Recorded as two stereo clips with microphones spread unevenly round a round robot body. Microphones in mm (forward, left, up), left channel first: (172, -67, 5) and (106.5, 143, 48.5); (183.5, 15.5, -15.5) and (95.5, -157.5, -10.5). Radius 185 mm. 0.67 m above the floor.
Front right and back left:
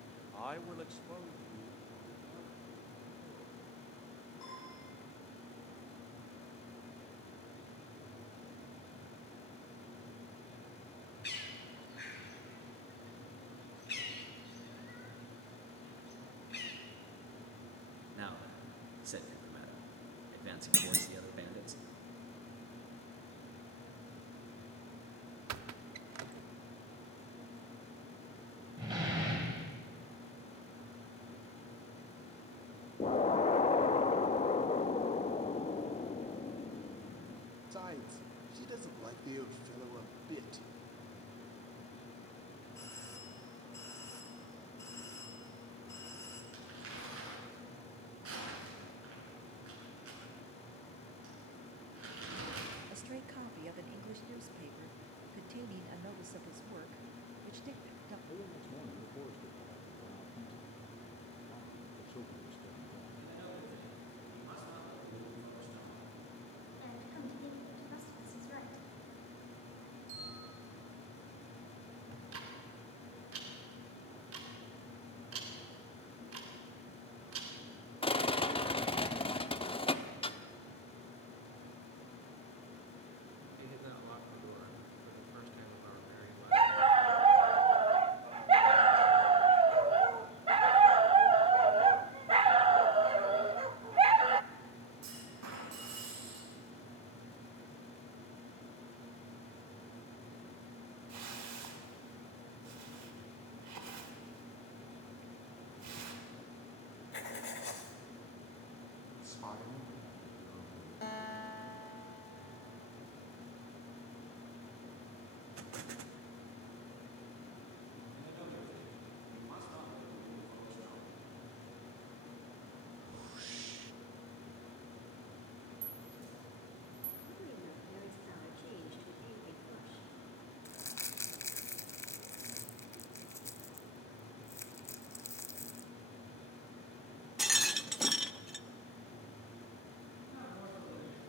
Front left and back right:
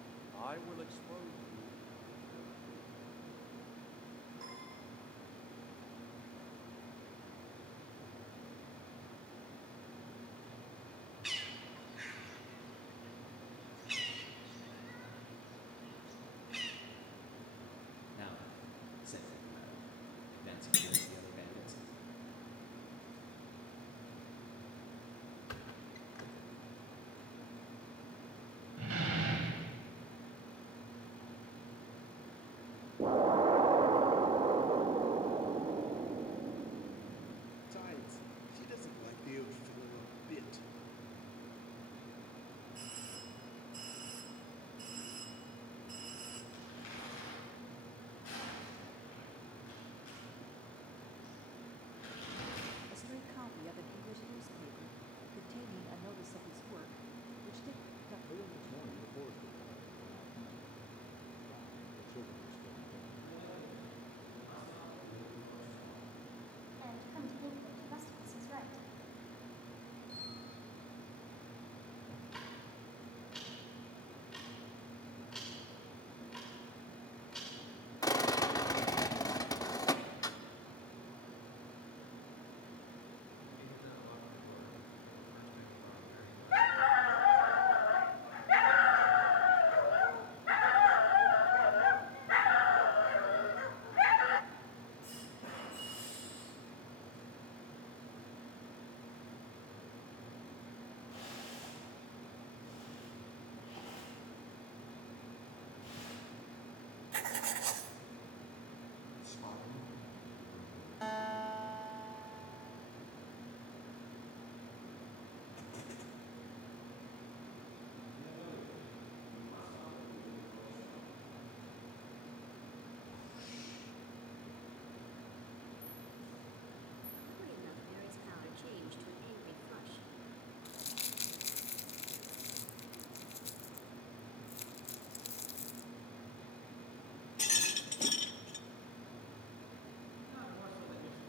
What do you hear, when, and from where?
0.3 s a man speaking: 5° right, 1.3 m; by 3.6 s 175° right, 3.5 m
4.4 s a piano: 100° right, 7.5 m
11.2 s a bird: 30° right, 3.5 m
18.1 s a man speaking: 100° left, 1.4 m
20.7 s a clunk: 25° left, 0.9 m
25.5 s a squeak: 115° left, 0.6 m
28.8 s a door slam: 170° right, 2 m
33.0 s an explosion: 65° right, 0.6 m
37.7 s a man speaking: 30° left, 1.7 m
42.8 s a doorbell: 125° right, 1.5 m
46.5 s crumpling: 95° left, 9.5 m
52.9 s a woman speaking: 165° left, 0.7 m
58.3 s a man speaking: 10° right, 1.6 m
63.2 s a man speaking: 105° left, 8.5 m
66.8 s a woman speaking: 45° right, 5 m
70.1 s a bell: 140° left, 4.5 m
72.1 s ticking: 150° left, 2.5 m
78.0 s a rattle: 10° right, 1.4 m
83.6 s a man speaking: 90° left, 2.5 m
86.5 s a dog barking: 45° left, 0.5 m
95.0 s a clunk: 140° left, 6.5 m
101.1 s a whoosh: 135° left, 1.9 m
107.1 s writing: 135° right, 0.7 m
109.1 s a man speaking: 5° left, 6 m
111.0 s a guitar: 25° right, 4.5 m
115.6 s an explosion: 115° left, 0.9 m
118.2 s a man speaking: 135° left, 7 m
123.0 s a whoosh: 85° left, 0.7 m
125.8 s a rattle: 135° left, 5 m
127.2 s a woman speaking: 130° right, 2 m
130.7 s crumpling: 15° left, 0.6 m
137.4 s a rattle: 10° left, 0.9 m
140.2 s a man speaking: 135° right, 7 m